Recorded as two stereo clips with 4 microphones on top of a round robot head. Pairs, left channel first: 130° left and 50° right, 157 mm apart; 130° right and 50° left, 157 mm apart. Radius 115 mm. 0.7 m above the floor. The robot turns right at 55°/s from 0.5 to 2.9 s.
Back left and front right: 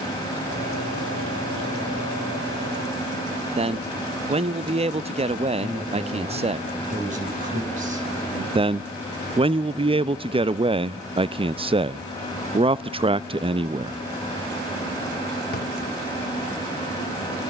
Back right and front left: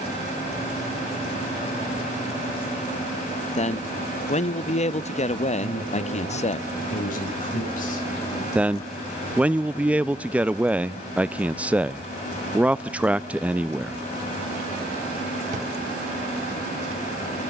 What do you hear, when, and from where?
3.6 s a man speaking: 95° right, 0.7 m
5.6 s a man speaking: 90° right, 7 m
8.6 s a man speaking: 25° right, 0.5 m
15.5 s a drawer: 100° left, 0.7 m